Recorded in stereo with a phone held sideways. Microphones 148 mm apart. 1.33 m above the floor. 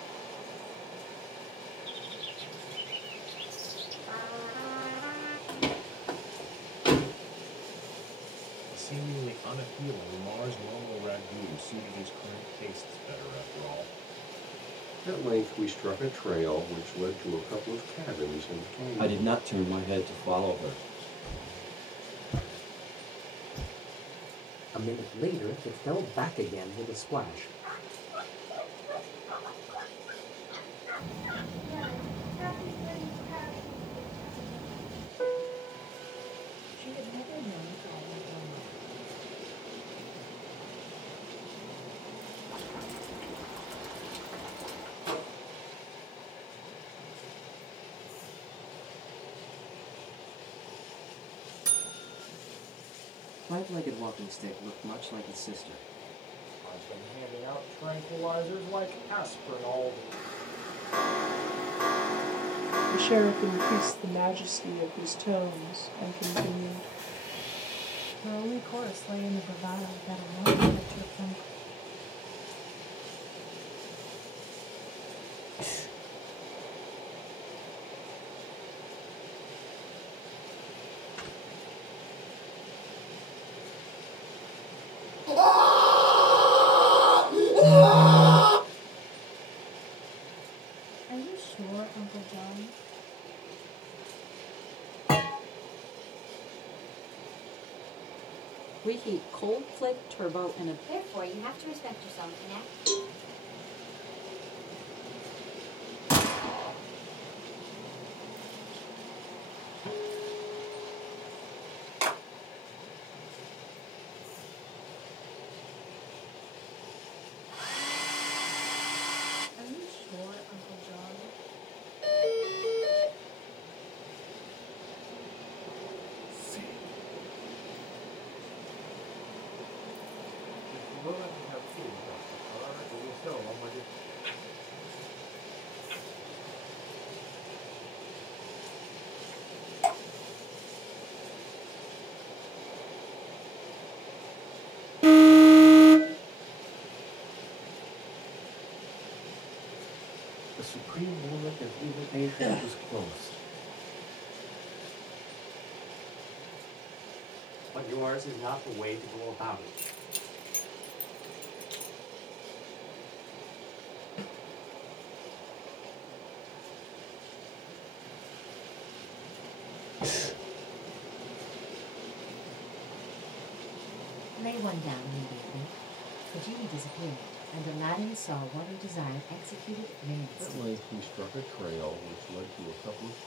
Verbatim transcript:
Seemingly unappealing Mars normal ragu suited his current tastes better after all. At length we struck a trail which led to a couple of cabins and canyons. I did not turn my head to follow her. A minute later, it fell back again with a splash. Five-legged walking stick looked much like its sister. I've been handing out tranquilizers like aspirin all day. The sheriff increased the majesty of his tones and continued. Her only course lay in the bravado that alone kept her from... We heat cold flake turbo in a... Therefore, you have to respect yourself, Knack. Are you sure, Uncle John? The supreme moment of illumination was close. But yours is not the way to go about it. Lay one down immediately. The genie disappeared, and Aladdin saw what he desired executed minutes. At length he struck a trail which led to a couple of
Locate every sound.
1.9 s a bird: 40° right (ahead or behind), 1.1 m
4.1 s a trumpet: 40° right (ahead or behind), 1.4 m
5.5 s a door slam: 30° left (ahead or behind), 0.7 m
8.7 s a man speaking: 55° right (ahead or behind), 0.7 m
15.1 s a man speaking: 5° left (ahead or behind), 0.9 m
19.0 s a man speaking: 50° right (ahead or behind), 0.6 m
21.2 s a whoosh: 10° left (ahead or behind), 0.5 m
24.7 s a man speaking: 35° left (ahead or behind), 0.6 m
27.6 s a squeak: 30° right (ahead or behind), 1.6 m
31.0 s a child speaking: 20° right (ahead or behind), 0.7 m
35.2 s a piano: 20° left (ahead or behind), 0.5 m
36.8 s a woman speaking: 60° right (ahead or behind), 0.9 m
42.5 s boiling: 20° right (ahead or behind), 1.1 m
45.0 s a microwave: 35° right (ahead or behind), 1.0 m
51.6 s a buzzer: 25° right (ahead or behind), 0.8 m
53.5 s a man speaking: 45° right (ahead or behind), 1.3 m
56.6 s a man speaking: 45° left (ahead or behind), 0.9 m
60.1 s a chime: 10° left (ahead or behind), 0.9 m
62.9 s a woman speaking: 65° right (ahead or behind), 0.5 m
66.2 s sawing: 20° right (ahead or behind), 1.0 m
68.2 s a woman speaking: 40° left (ahead or behind), 0.9 m
70.5 s a thud: 30° right (ahead or behind), 1.8 m
75.6 s breathing: 20° left (ahead or behind), 1.3 m
81.2 s snoring: 15° left (ahead or behind), 1.0 m
85.3 s a scream: 30° right (ahead or behind), 1.1 m
87.6 s a phone buzzing: 30° right (ahead or behind), 1.1 m
91.1 s a woman speaking: 55° left (ahead or behind), 0.7 m
95.1 s a thud: 40° left (ahead or behind), 0.9 m
98.8 s a woman speaking: 40° left (ahead or behind), 0.6 m
100.9 s a woman speaking: 35° right (ahead or behind), 1.3 m
102.9 s a cowbell: 35° left (ahead or behind), 0.9 m
106.1 s a gunshot: 20° left (ahead or behind), 1.4 m
109.8 s a guitar: 30° left (ahead or behind), 1.3 m
112.0 s a clap: 45° right (ahead or behind), 1.4 m
117.5 s a hair dryer: 5° left (ahead or behind), 1.5 m
119.6 s a woman speaking: 20° right (ahead or behind), 1.2 m
122.0 s a doorbell: 35° right (ahead or behind), 1.7 m
125.9 s whispering: 65° right (ahead or behind), 1.0 m
130.7 s a man speaking: 40° right (ahead or behind), 1.6 m
134.2 s a whoosh: 45° right (ahead or behind), 1.3 m
139.8 s dripping: 20° left (ahead or behind), 1.2 m
145.0 s an alarm: 45° right (ahead or behind), 0.5 m
150.6 s a man speaking: 25° right (ahead or behind), 1.3 m
152.4 s a gasp: 60° left (ahead or behind), 0.6 m
157.7 s a man speaking: 30° right (ahead or behind), 1.3 m
159.8 s keys jangling: 30° left (ahead or behind), 0.6 m
164.2 s a snare drum: 80° left, 0.6 m
170.0 s breathing: 30° right (ahead or behind), 1.7 m
174.4 s a woman speaking: 65° left (ahead or behind), 0.7 m
180.4 s a man speaking: 30° right (ahead or behind), 0.6 m